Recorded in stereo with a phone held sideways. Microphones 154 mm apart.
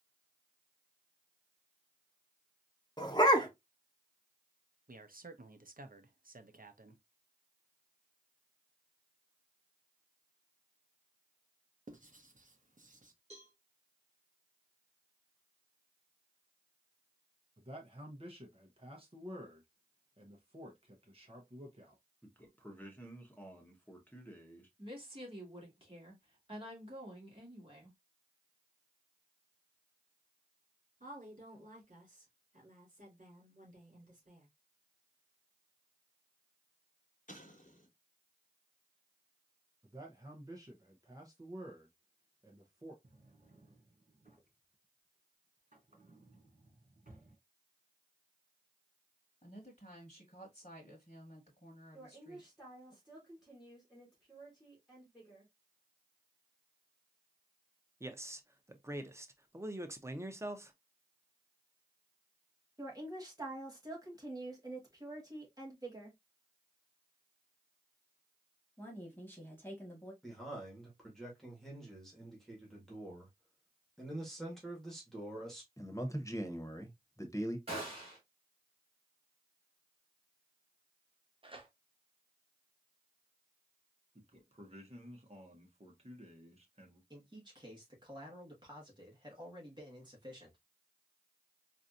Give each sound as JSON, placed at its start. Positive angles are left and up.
{"t": 3.0, "sound": "a dog barking", "side_deg": 25, "distance_m": 0.7}
{"t": 4.9, "sound": "a man speaking", "side_deg": -65, "distance_m": 0.6}
{"t": 11.9, "sound": "writing", "side_deg": -55, "distance_m": 0.7}
{"t": 13.3, "sound": "a cowbell", "side_deg": -45, "distance_m": 1.5}
{"t": 17.6, "sound": "a man speaking", "side_deg": -40, "distance_m": 0.8}
{"t": 22.2, "sound": "a man speaking", "side_deg": 10, "distance_m": 1.1}
{"t": 24.8, "sound": "a woman speaking", "side_deg": -35, "distance_m": 2.0}
{"t": 31.0, "sound": "a woman speaking", "side_deg": -50, "distance_m": 2.5}
{"t": 37.3, "sound": "an explosion", "side_deg": 55, "distance_m": 1.1}
{"t": 39.8, "sound": "a man speaking", "side_deg": -25, "distance_m": 0.7}
{"t": 43.0, "sound": "a drawer", "side_deg": -55, "distance_m": 2.5}
{"t": 49.4, "sound": "a woman speaking", "side_deg": 50, "distance_m": 1.0}
{"t": 51.9, "sound": "a woman speaking", "side_deg": -5, "distance_m": 1.6}
{"t": 58.0, "sound": "a man speaking", "side_deg": -15, "distance_m": 0.6}
{"t": 62.8, "sound": "a woman speaking", "side_deg": -25, "distance_m": 1.4}
{"t": 68.8, "sound": "a woman speaking", "side_deg": 10, "distance_m": 1.5}
{"t": 70.2, "sound": "a man speaking", "side_deg": 0, "distance_m": 1.6}
{"t": 75.8, "sound": "a man speaking", "side_deg": 20, "distance_m": 0.7}
{"t": 77.7, "sound": "a gunshot", "side_deg": -40, "distance_m": 2.0}
{"t": 81.4, "sound": "tearing paper", "side_deg": -35, "distance_m": 0.6}
{"t": 84.2, "sound": "a man speaking", "side_deg": -40, "distance_m": 1.2}
{"t": 87.1, "sound": "a man speaking", "side_deg": -30, "distance_m": 1.5}